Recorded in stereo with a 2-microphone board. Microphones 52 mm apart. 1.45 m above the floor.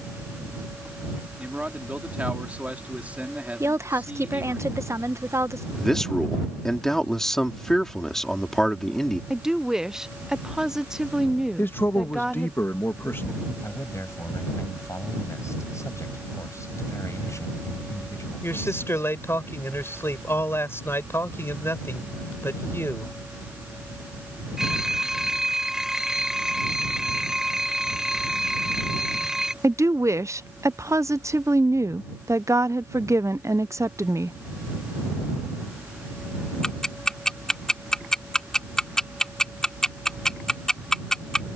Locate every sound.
1.4 s a man speaking: 30° right (ahead or behind)
3.6 s a woman speaking: 70° right (ahead or behind)
5.8 s a man speaking: 5° left (ahead or behind)
9.3 s a woman speaking: 10° right (ahead or behind)
11.6 s a man speaking: 45° left (ahead or behind)
13.6 s a man speaking: 75° left (ahead or behind)
18.4 s a man speaking: 50° left (ahead or behind)
24.6 s a phone ringing: 10° right (ahead or behind)
29.6 s a woman speaking: 80° right
36.6 s ticking: 15° left (ahead or behind)